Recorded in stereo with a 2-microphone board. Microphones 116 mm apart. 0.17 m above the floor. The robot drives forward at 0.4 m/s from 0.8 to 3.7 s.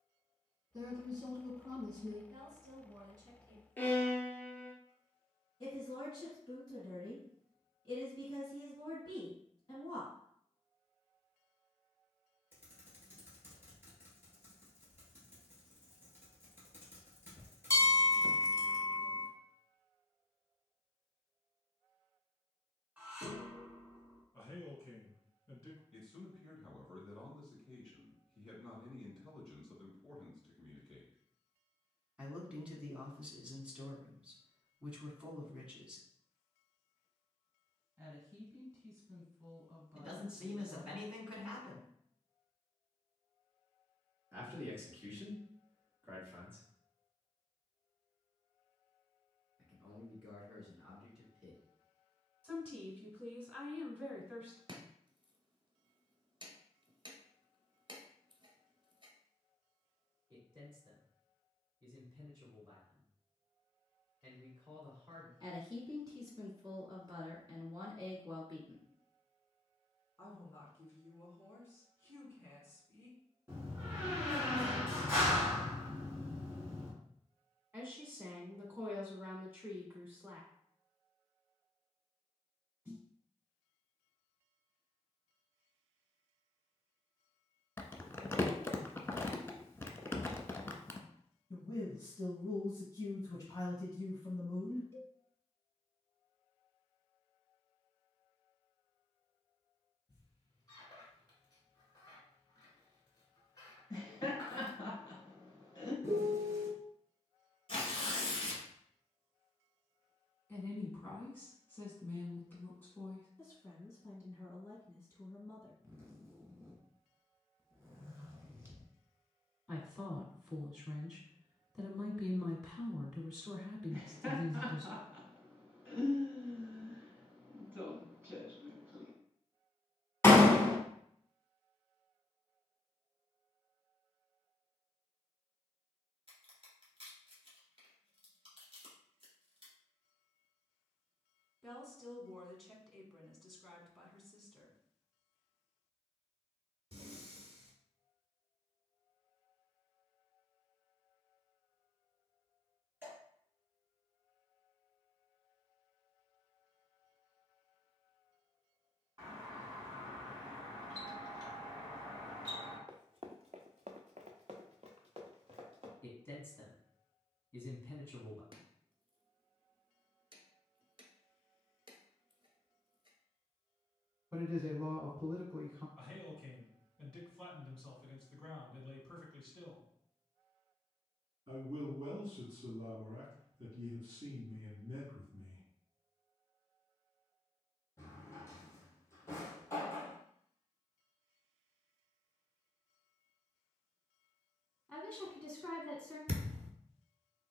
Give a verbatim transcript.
They're the result of a promise made. Bell still wore the check tape. If his lordship's boots are dirty, it is because he is Lord B. And what? A hail king, and Dick... It soon appeared, however, that on this occasion he had not any intelligence of importance to communicate. I looked into the offices and storerooms, which were full of riches. Add a heaping teaspoonful of butter. It doesn't seem as if anything could happen. After the execution? Cried Franz. I can only regard her as an object of pity. Some tea, if you please. I am very thirsty. It dents them, is impenetrable by them, and recall the hard... Add a heaping teaspoonful of butter and one egg well beaten. I will not give you a horse. You can't speak. As she sang, the coils around the tree grew slack. Your will still rules the cubes which piloted you from the moon? At any price, says the man with the rook's voice. His friends find in her a likeness to her mother. I thought, foolish wretch, that it might be in my power to restore happiness to these Don't judge me, please. Belle still wore the checked apron as described by her sister. It dents them, is impenetrable by them. But it is a law of political econ- A hail came, and Dick flattened himself against the ground and lay perfectly still. I will well, said Sir Lamorak, that ye have seen me and met with me. I wish I could describe that sermon.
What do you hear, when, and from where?
0.7 s a woman speaking: 30° right (ahead or behind), 1.4 m
2.3 s a woman speaking: 35° right (ahead or behind), 1.7 m; by 3.7 s 30° right (ahead or behind), 1.9 m
3.8 s a violin: 15° left (ahead or behind), 0.8 m
5.6 s a woman speaking: 30° left (ahead or behind), 1.7 m
12.5 s typing on a keyboard: 20° right (ahead or behind), 1.5 m
17.7 s a bell: 25° left (ahead or behind), 0.8 m
23.0 s dishes clattering: 10° right (ahead or behind), 1.3 m
24.3 s a man speaking: 25° left (ahead or behind), 1.5 m
25.9 s a man speaking: 5° left (ahead or behind), 1.7 m
32.2 s a man speaking: 10° right (ahead or behind), 1.1 m
38.0 s a woman speaking: 20° right (ahead or behind), 1.4 m
39.9 s a man speaking: 10° right (ahead or behind), 1.7 m
44.3 s a man speaking: 20° right (ahead or behind), 2 m
49.6 s a man speaking: 5° right (ahead or behind), 1.5 m
52.4 s a woman speaking: 10° right (ahead or behind), 1.2 m
54.7 s chopping: 45° right (ahead or behind), 0.8 m
60.3 s a man speaking: 30° right (ahead or behind), 1.2 m
65.4 s a woman speaking: 35° right (ahead or behind), 1.2 m
70.2 s a woman speaking: 25° left (ahead or behind), 1.9 m
73.5 s a door slam: 20° right (ahead or behind), 1.6 m
77.7 s a woman speaking: 20° right (ahead or behind), 1.1 m
82.8 s a snare drum: 15° right (ahead or behind), 1.0 m
87.8 s crumpling: 20° left (ahead or behind), 0.5 m
91.5 s a man speaking: 30° left (ahead or behind), 1.2 m
94.9 s a cowbell: 20° left (ahead or behind), 0.9 m
100.1 s a squeak: 35° left (ahead or behind), 1.5 m
103.9 s laughter: 35° left (ahead or behind), 1.9 m
106.0 s a piano: 25° right (ahead or behind), 1.1 m
107.7 s tearing paper: 45° left (ahead or behind), 1.3 m
110.5 s a woman speaking: 15° left (ahead or behind), 1.7 m
113.4 s a woman speaking: 25° left (ahead or behind), 1.7 m
115.8 s a zipper: 20° right (ahead or behind), 1.5 m
119.7 s a woman speaking: centre (ahead or behind), 1.1 m
123.9 s laughter: 20° right (ahead or behind), 1.8 m
130.2 s a door slam: 20° left (ahead or behind), 0.7 m
136.3 s a crack: 50° right (ahead or behind), 1.6 m
141.6 s a woman speaking: centre (ahead or behind), 1.1 m
146.9 s breathing: 55° right (ahead or behind), 0.9 m
153.0 s dripping: 20° right (ahead or behind), 2 m
159.2 s a doorbell: 35° right (ahead or behind), 1.8 m
162.9 s running footsteps: 35° right (ahead or behind), 0.6 m; by 165.9 s 50° right (ahead or behind), 1.6 m
166.0 s a man speaking: 20° left (ahead or behind), 1.0 m
168.5 s chopping: 45° right (ahead or behind), 0.7 m
174.3 s a man speaking: 20° right (ahead or behind), 1.1 m
176.0 s a man speaking: 5° left (ahead or behind), 1.7 m
181.5 s a man speaking: 40° right (ahead or behind), 2 m
188.0 s a drawer: 25° left (ahead or behind), 1.3 m
194.9 s a woman speaking: 10° left (ahead or behind), 1.2 m
196.3 s a thud: 65° right (ahead or behind), 0.7 m